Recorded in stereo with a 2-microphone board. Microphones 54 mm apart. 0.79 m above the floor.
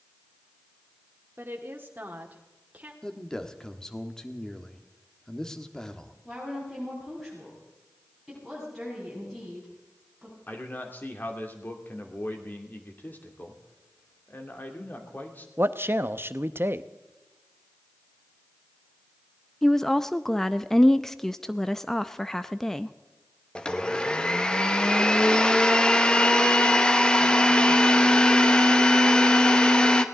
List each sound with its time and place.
1.4 s a woman speaking: 40° right (ahead or behind), 1.9 m; by 2.9 s 25° right (ahead or behind), 2.5 m
3.0 s a man speaking: 10° left (ahead or behind), 1.6 m
6.2 s a woman speaking: centre (ahead or behind), 8.5 m
10.5 s a man speaking: 35° left (ahead or behind), 2.5 m
15.6 s a man speaking: 45° right (ahead or behind), 0.7 m
19.6 s a woman speaking: 5° left (ahead or behind), 0.5 m
23.6 s a blender: 15° left (ahead or behind), 1.0 m